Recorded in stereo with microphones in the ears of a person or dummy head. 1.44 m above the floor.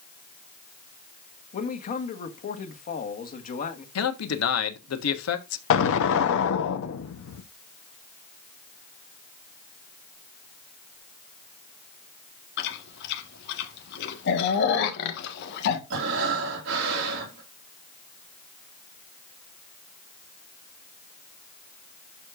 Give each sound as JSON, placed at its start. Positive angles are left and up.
{"t": 1.5, "sound": "a man speaking", "side_deg": 40, "distance_m": 1.5}
{"t": 4.0, "sound": "a man speaking", "side_deg": 85, "distance_m": 1.4}
{"t": 5.7, "sound": "an explosion", "side_deg": 70, "distance_m": 1.0}
{"t": 12.6, "sound": "chewing", "side_deg": 60, "distance_m": 1.5}
{"t": 15.9, "sound": "breathing", "side_deg": -65, "distance_m": 3.0}